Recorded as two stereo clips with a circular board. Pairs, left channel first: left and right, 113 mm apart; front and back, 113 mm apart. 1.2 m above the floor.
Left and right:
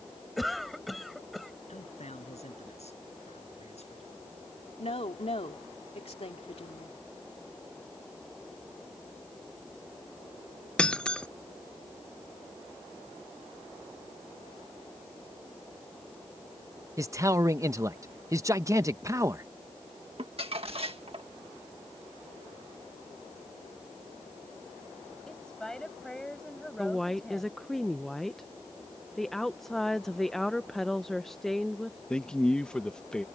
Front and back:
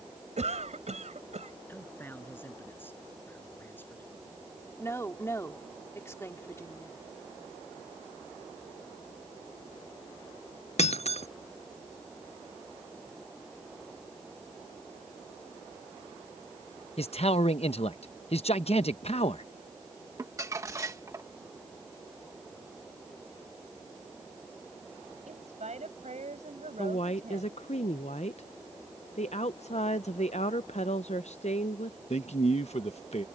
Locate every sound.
0.4 s a cough: straight behind
1.7 s a man speaking: 70° left
4.8 s a woman speaking: 65° left
10.8 s breaking glass: 10° left
17.0 s a man speaking: 25° right
20.2 s crumpling: 120° right
25.3 s a woman speaking: 175° left
26.8 s a woman speaking: 5° left
32.1 s a man speaking: 10° left